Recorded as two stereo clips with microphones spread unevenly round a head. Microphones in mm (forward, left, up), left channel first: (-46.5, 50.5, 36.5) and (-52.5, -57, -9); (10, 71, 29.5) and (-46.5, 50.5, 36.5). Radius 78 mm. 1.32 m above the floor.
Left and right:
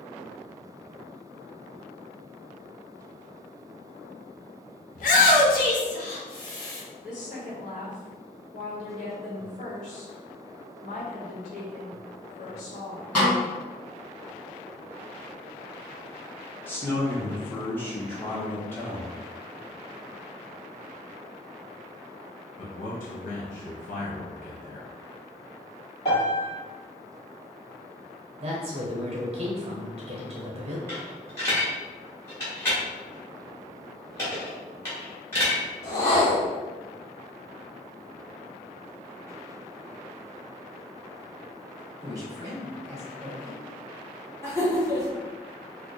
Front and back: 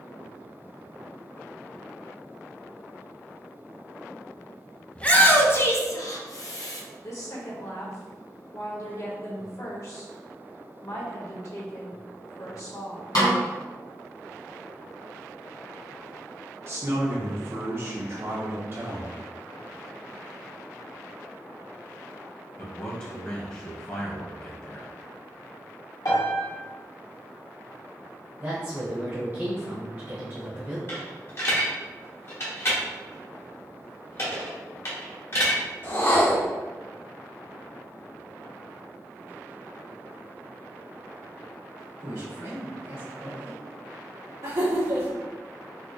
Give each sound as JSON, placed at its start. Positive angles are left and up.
{"t": 5.0, "sound": "a shout", "azimuth_deg": 90, "distance_m": 1.0}
{"t": 7.0, "sound": "a woman speaking", "azimuth_deg": 50, "distance_m": 1.5}
{"t": 13.2, "sound": "a snare drum", "azimuth_deg": 0, "distance_m": 1.6}
{"t": 16.7, "sound": "a man speaking", "azimuth_deg": 155, "distance_m": 0.8}
{"t": 22.6, "sound": "a man speaking", "azimuth_deg": 90, "distance_m": 1.1}
{"t": 26.1, "sound": "a piano", "azimuth_deg": 45, "distance_m": 1.4}
{"t": 28.4, "sound": "a woman speaking", "azimuth_deg": -100, "distance_m": 0.7}
{"t": 30.9, "sound": "a dropped coin", "azimuth_deg": 50, "distance_m": 1.3}
{"t": 35.8, "sound": "a whoosh", "azimuth_deg": 70, "distance_m": 1.0}
{"t": 42.0, "sound": "a man speaking", "azimuth_deg": -155, "distance_m": 1.9}
{"t": 44.4, "sound": "laughter", "azimuth_deg": -160, "distance_m": 1.5}